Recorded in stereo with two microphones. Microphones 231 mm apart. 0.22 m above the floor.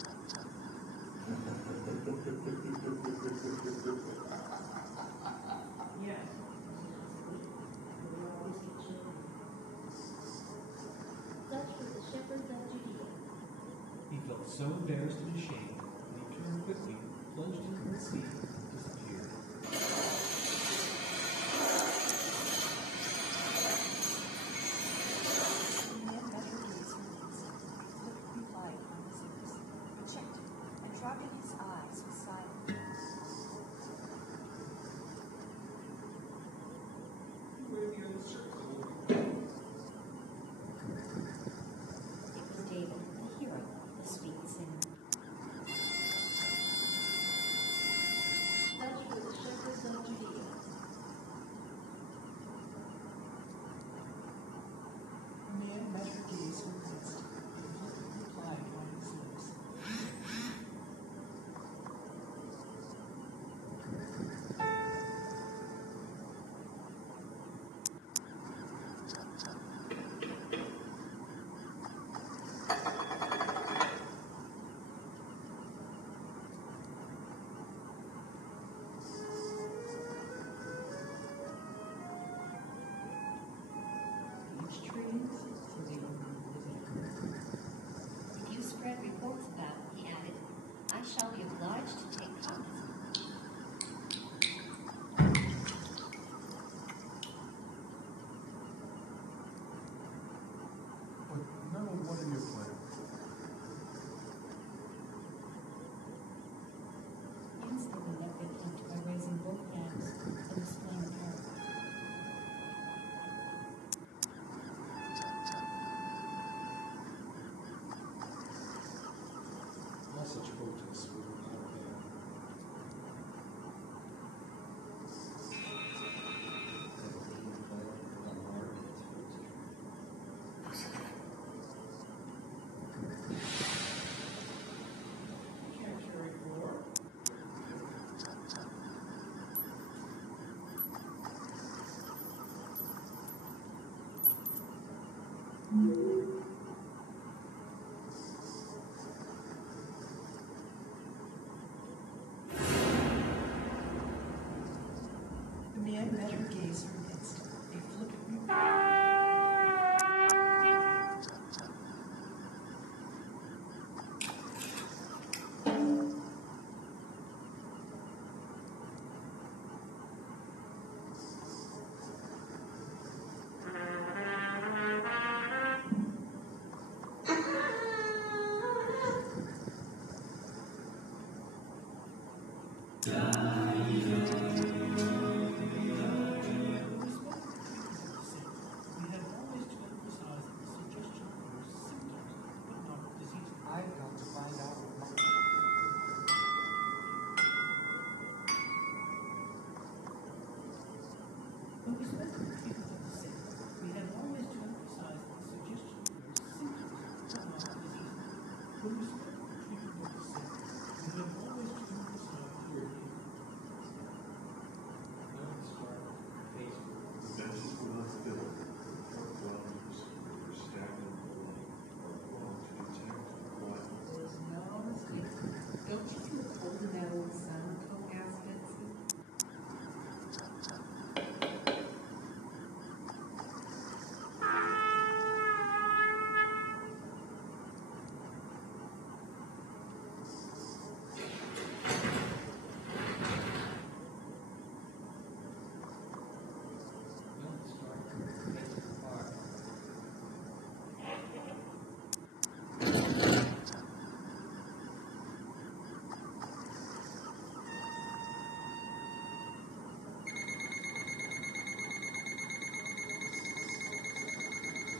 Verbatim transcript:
He felt so embarrassed and ashamed that he turned quickly, plunged into the sea, and disappeared. He checked and rubbing his eyes was silent. It was David, the hero, the sweet singer. Such were the shepherds of Judea. A man met her gaze from the midst, and replied on his lips. If you spread reports about it, he added, I shall be obliged to take cognizance. But none of one of your plans. Instantly met their attempt by raising both hands and displaying the power. All such protests were without avail. The man met her gaze for an instant. A flippant When we spoke to the people of the sick, we had always to emphasize the suggestion of symptoms, but not disease. When we spoke to the people of the sick, we had always to emphasize the word no start Facebook. The message will not fill or values or stagnant belief or wrong to detect what. There's no mistake. Don't you see the cold metal sun co-aspects?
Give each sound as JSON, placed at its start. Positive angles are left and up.
{"t": 1.2, "sound": "laughter", "side_deg": -30, "distance_m": 4.5}
{"t": 5.9, "sound": "a woman speaking", "side_deg": -70, "distance_m": 4.0}
{"t": 11.5, "sound": "a woman speaking", "side_deg": -15, "distance_m": 2.5}
{"t": 14.1, "sound": "a man speaking", "side_deg": 35, "distance_m": 1.7}
{"t": 19.6, "sound": "hammering", "side_deg": -65, "distance_m": 4.5}
{"t": 25.9, "sound": "a woman speaking", "side_deg": 15, "distance_m": 1.0}
{"t": 32.7, "sound": "a guitar", "side_deg": 50, "distance_m": 0.7}
{"t": 37.6, "sound": "a man speaking", "side_deg": -10, "distance_m": 3.5}
{"t": 39.1, "sound": "hammering", "side_deg": -55, "distance_m": 4.5}
{"t": 42.4, "sound": "a woman speaking", "side_deg": 30, "distance_m": 1.2}
{"t": 45.7, "sound": "a violin", "side_deg": 15, "distance_m": 1.9}
{"t": 48.8, "sound": "a woman speaking", "side_deg": -20, "distance_m": 2.5}
{"t": 55.5, "sound": "a woman speaking", "side_deg": 20, "distance_m": 1.6}
{"t": 59.7, "sound": "a phone buzzing", "side_deg": 5, "distance_m": 1.6}
{"t": 64.6, "sound": "a piano", "side_deg": -20, "distance_m": 1.4}
{"t": 69.9, "sound": "knocking", "side_deg": 70, "distance_m": 3.5}
{"t": 72.7, "sound": "dishes clattering", "side_deg": 15, "distance_m": 1.2}
{"t": 79.1, "sound": "a flute", "side_deg": -40, "distance_m": 4.5}
{"t": 84.5, "sound": "a woman speaking", "side_deg": 40, "distance_m": 1.9}
{"t": 88.4, "sound": "a woman speaking", "side_deg": -35, "distance_m": 1.2}
{"t": 93.1, "sound": "a splash", "side_deg": -65, "distance_m": 0.8}
{"t": 95.2, "sound": "dripping", "side_deg": 60, "distance_m": 0.6}
{"t": 101.3, "sound": "a man speaking", "side_deg": 5, "distance_m": 1.1}
{"t": 107.6, "sound": "a woman speaking", "side_deg": -30, "distance_m": 1.2}
{"t": 111.5, "sound": "a trumpet", "side_deg": -80, "distance_m": 2.0}
{"t": 114.9, "sound": "a trumpet", "side_deg": 10, "distance_m": 2.5}
{"t": 120.1, "sound": "a man speaking", "side_deg": -25, "distance_m": 2.0}
{"t": 125.5, "sound": "dripping", "side_deg": -70, "distance_m": 3.5}
{"t": 127.0, "sound": "a man speaking", "side_deg": 45, "distance_m": 1.7}
{"t": 130.6, "sound": "whispering", "side_deg": 0, "distance_m": 3.0}
{"t": 133.3, "sound": "breathing", "side_deg": 5, "distance_m": 3.0}
{"t": 135.6, "sound": "a man speaking", "side_deg": -35, "distance_m": 2.5}
{"t": 139.6, "sound": "a rattle", "side_deg": 25, "distance_m": 0.8}
{"t": 145.7, "sound": "an alarm", "side_deg": -60, "distance_m": 4.0}
{"t": 152.5, "sound": "a whoosh", "side_deg": 85, "distance_m": 3.0}
{"t": 155.7, "sound": "a woman speaking", "side_deg": 0, "distance_m": 2.0}
{"t": 158.5, "sound": "a trumpet", "side_deg": -30, "distance_m": 0.7}
{"t": 164.2, "sound": "tape being pulled", "side_deg": 35, "distance_m": 0.8}
{"t": 165.7, "sound": "a snare drum", "side_deg": 10, "distance_m": 3.0}
{"t": 173.6, "sound": "a trumpet", "side_deg": 75, "distance_m": 1.2}
{"t": 175.9, "sound": "a thud", "side_deg": 0, "distance_m": 4.0}
{"t": 177.2, "sound": "a scream", "side_deg": -20, "distance_m": 3.5}
{"t": 183.1, "sound": "singing", "side_deg": -60, "distance_m": 2.5}
{"t": 186.9, "sound": "a man speaking", "side_deg": -30, "distance_m": 1.4}
{"t": 193.7, "sound": "a man speaking", "side_deg": -15, "distance_m": 1.2}
{"t": 195.2, "sound": "an alarm", "side_deg": -45, "distance_m": 1.7}
{"t": 201.8, "sound": "a man speaking", "side_deg": 30, "distance_m": 1.2}
{"t": 208.8, "sound": "a man speaking", "side_deg": 30, "distance_m": 2.5}
{"t": 212.6, "sound": "a man speaking", "side_deg": 35, "distance_m": 1.5}
{"t": 215.3, "sound": "a man speaking", "side_deg": -5, "distance_m": 5.0}
{"t": 217.2, "sound": "a man speaking", "side_deg": -55, "distance_m": 4.5}
{"t": 224.1, "sound": "a woman speaking", "side_deg": 15, "distance_m": 2.0}
{"t": 225.9, "sound": "a woman speaking", "side_deg": -40, "distance_m": 1.7}
{"t": 231.2, "sound": "knocking", "side_deg": -5, "distance_m": 1.0}
{"t": 234.4, "sound": "a trumpet", "side_deg": -65, "distance_m": 0.8}
{"t": 241.2, "sound": "crumpling", "side_deg": -70, "distance_m": 5.0}
{"t": 247.4, "sound": "a man speaking", "side_deg": 5, "distance_m": 1.8}
{"t": 251.0, "sound": "a squeak", "side_deg": 10, "distance_m": 1.0}
{"t": 252.8, "sound": "a rattle", "side_deg": 20, "distance_m": 0.6}
{"t": 257.6, "sound": "a trumpet", "side_deg": -60, "distance_m": 1.0}
{"t": 260.3, "sound": "an alarm clock", "side_deg": 45, "distance_m": 0.8}